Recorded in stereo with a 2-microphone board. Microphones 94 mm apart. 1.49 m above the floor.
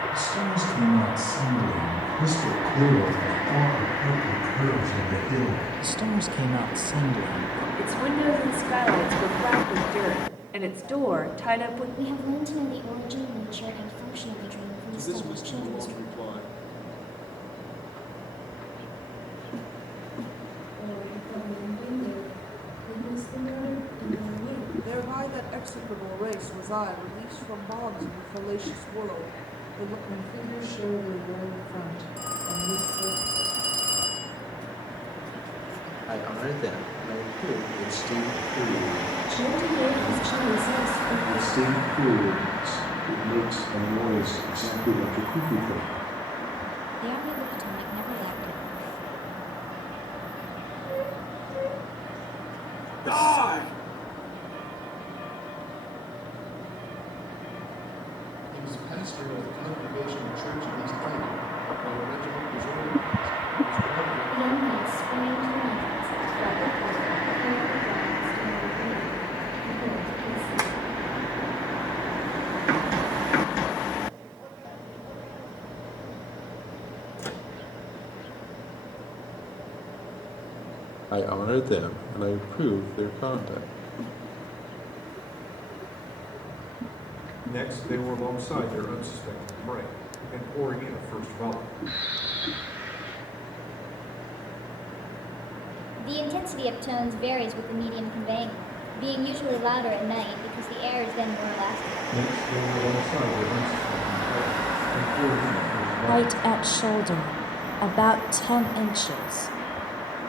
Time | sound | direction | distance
0.1 | a man speaking | 50° right (ahead or behind) | 8.5 m
5.8 | a man speaking | 55° right (ahead or behind) | 0.6 m
7.8 | a woman speaking | 20° right (ahead or behind) | 1.8 m
12.0 | a woman speaking | 85° right | 2 m
14.9 | a man speaking | 60° left (ahead or behind) | 1.5 m
20.8 | a woman speaking | 65° left (ahead or behind) | 5 m
24.9 | a woman speaking | 70° right (ahead or behind) | 1.5 m
30.1 | a woman speaking | 45° left (ahead or behind) | 3.5 m
32.2 | a phone ringing | 25° right (ahead or behind) | 3.5 m
36.1 | a man speaking | 5° right (ahead or behind) | 1.5 m
37.8 | a man speaking | 85° left | 2.5 m
39.4 | a woman speaking | 30° right (ahead or behind) | 4.5 m
41.3 | a man speaking | 60° right (ahead or behind) | 1.6 m
47.0 | a woman speaking | 70° right (ahead or behind) | 1.2 m
53.0 | a shout | 45° left (ahead or behind) | 1.2 m
58.5 | a man speaking | 65° right (ahead or behind) | 6 m
64.3 | a woman speaking | 80° right | 5 m
70.6 | tapping | 40° right (ahead or behind) | 1.6 m
77.2 | a microwave | 25° left (ahead or behind) | 0.8 m
81.1 | a man speaking | 70° left (ahead or behind) | 0.8 m
87.5 | a man speaking | 25° left (ahead or behind) | 2.5 m
91.9 | a bird | 25° right (ahead or behind) | 3.5 m
96.0 | a woman speaking | 75° right (ahead or behind) | 1.2 m
102.1 | a man speaking | 60° right (ahead or behind) | 2.5 m
106.1 | a woman speaking | 50° left (ahead or behind) | 0.7 m